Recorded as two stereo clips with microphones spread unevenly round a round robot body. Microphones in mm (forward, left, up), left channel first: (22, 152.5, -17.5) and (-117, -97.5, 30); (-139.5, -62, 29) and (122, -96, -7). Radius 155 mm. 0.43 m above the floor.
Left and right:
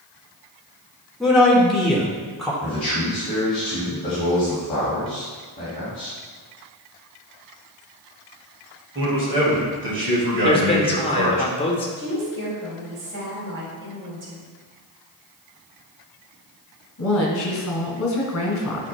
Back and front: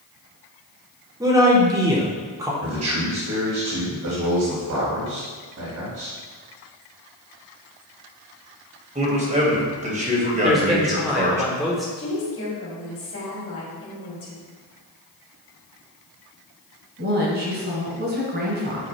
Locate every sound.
1.2 s a man speaking: straight ahead, 1.2 m
2.6 s a man speaking: 10° right, 2 m
8.9 s a man speaking: 65° right, 2.5 m
10.4 s a man speaking: 65° left, 0.9 m
12.0 s a woman speaking: 150° right, 3 m
17.0 s a woman speaking: 35° left, 1.6 m